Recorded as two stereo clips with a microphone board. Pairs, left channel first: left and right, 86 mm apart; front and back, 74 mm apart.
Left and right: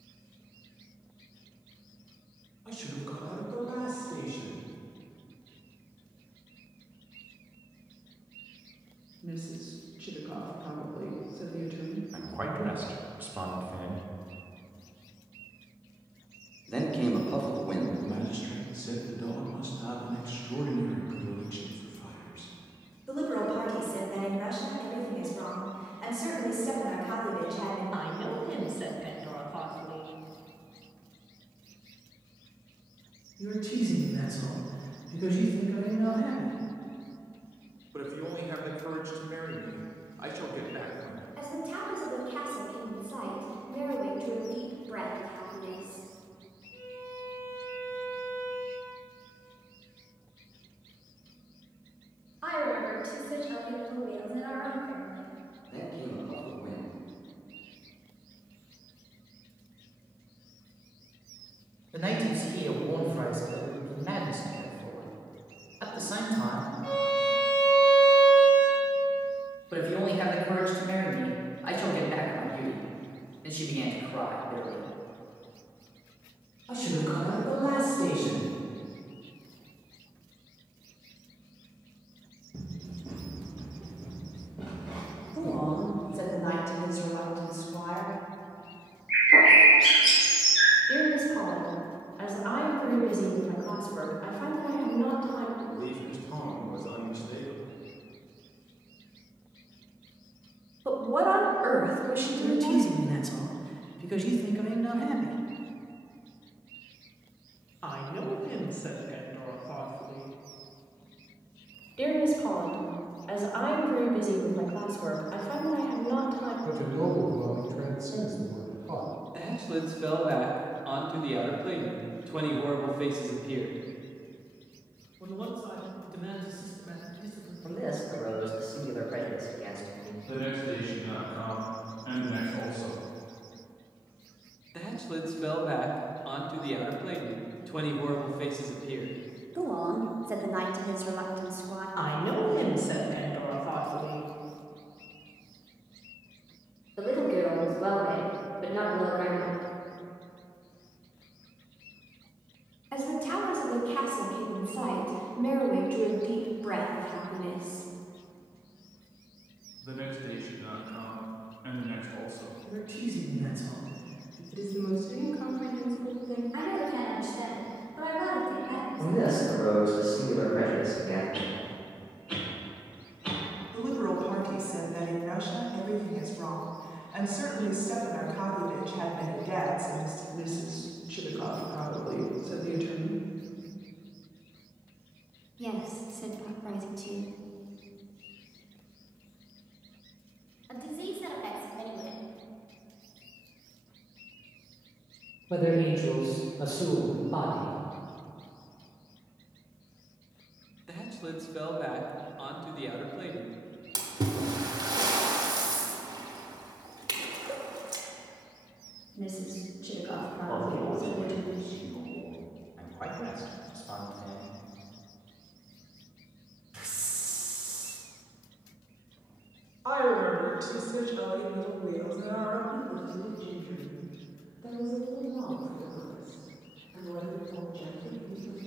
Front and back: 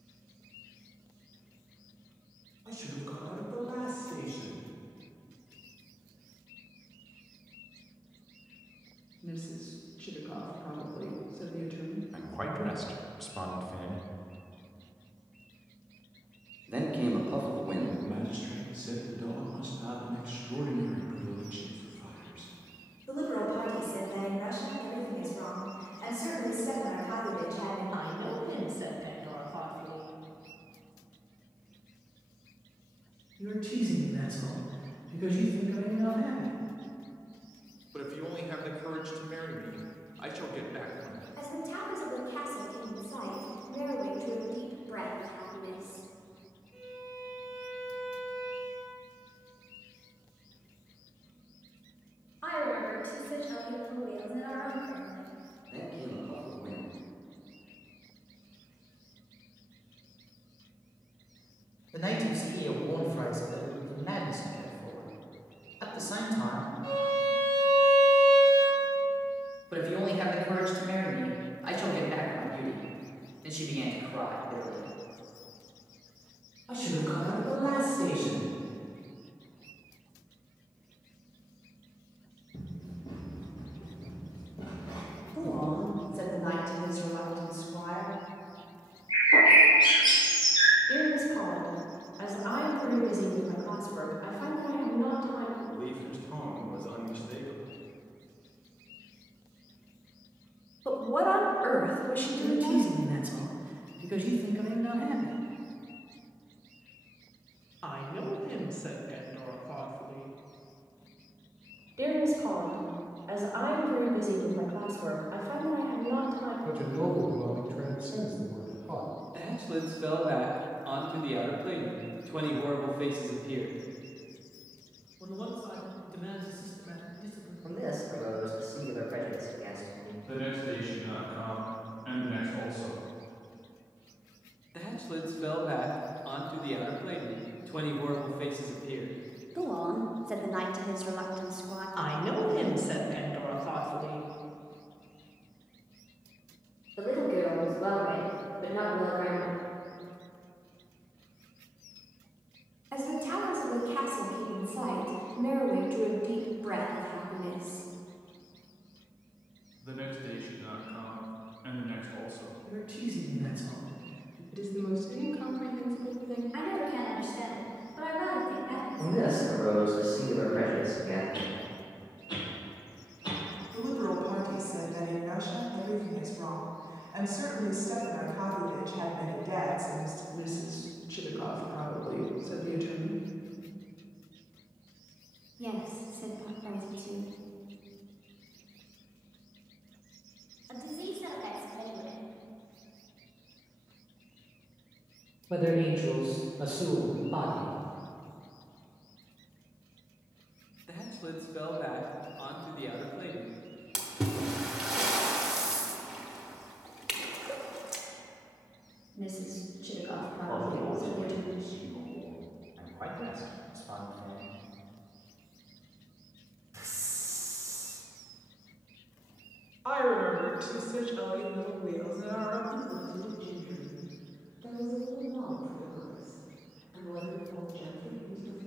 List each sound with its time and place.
2.6 s a man speaking: 165° left, 1.7 m; by 4.7 s 35° right, 2 m
9.2 s a woman speaking: 45° right, 0.8 m
12.1 s a man speaking: 85° right, 0.7 m
16.7 s a man speaking: 155° left, 0.8 m
18.0 s a man speaking: 120° left, 1.1 m
23.1 s a woman speaking: 5° right, 1.4 m
27.9 s a woman speaking: 170° right, 1.2 m
33.4 s a man speaking: 70° left, 1.3 m
37.9 s a man speaking: 100° right, 0.8 m
41.4 s a woman speaking: 20° right, 1.7 m
46.7 s a violin: 90° left, 1.5 m
52.4 s a woman speaking: 35° right, 1.5 m
55.7 s a man speaking: 105° left, 1.3 m
61.9 s a man speaking: 30° right, 1.3 m
66.8 s a violin: 10° left, 1.2 m
69.7 s a man speaking: 125° left, 1.3 m
76.7 s a man speaking: 55° left, 1.8 m
82.5 s running footsteps: 15° right, 1.9 m; by 86.3 s 15° left, 3.5 m
85.3 s a woman speaking: 45° left, 1.7 m
89.1 s a bird: straight ahead, 2 m
90.9 s a woman speaking: 20° left, 1.9 m
95.6 s a man speaking: 65° left, 1.2 m
100.8 s a woman speaking: 45° right, 0.9 m
102.4 s a man speaking: 175° left, 0.7 m
107.8 s a woman speaking: 55° left, 0.9 m
112.0 s a woman speaking: 150° left, 1.5 m
116.7 s a man speaking: 115° right, 1.2 m
119.3 s a man speaking: 145° right, 0.9 m
125.2 s a man speaking: 40° right, 0.9 m
127.6 s a man speaking: 170° left, 1.1 m
130.2 s a man speaking: 80° left, 2 m
134.7 s a man speaking: 25° left, 0.8 m
139.6 s a woman speaking: 110° right, 0.7 m
142.0 s a woman speaking: 80° left, 1.1 m
147.0 s a woman speaking: 5° left, 1.0 m
152.9 s a woman speaking: 150° left, 1.3 m
159.8 s a man speaking: 130° right, 1.1 m
162.7 s a man speaking: 125° right, 1.5 m
164.5 s a woman speaking: 75° left, 1.2 m
166.5 s a woman speaking: 105° right, 1.5 m
169.0 s a man speaking: 60° left, 1.3 m
171.3 s a whoosh: 10° left, 1.9 m
173.7 s a woman speaking: 175° right, 1.3 m
180.3 s a woman speaking: 15° right, 1.9 m
185.6 s a woman speaking: straight behind, 0.9 m
190.7 s a woman speaking: 150° left, 1.0 m
195.5 s a man speaking: 110° left, 1.0 m
200.9 s a man speaking: straight ahead, 0.7 m
203.9 s a splash: 95° right, 0.8 m
209.1 s a woman speaking: 45° left, 2 m
210.5 s a man speaking: 35° left, 1.8 m
212.8 s a man speaking: 160° left, 1.1 m
216.7 s a hiss: 165° right, 0.9 m
219.8 s a woman speaking: 105° right, 1.1 m
222.7 s a woman speaking: 55° left, 1.8 m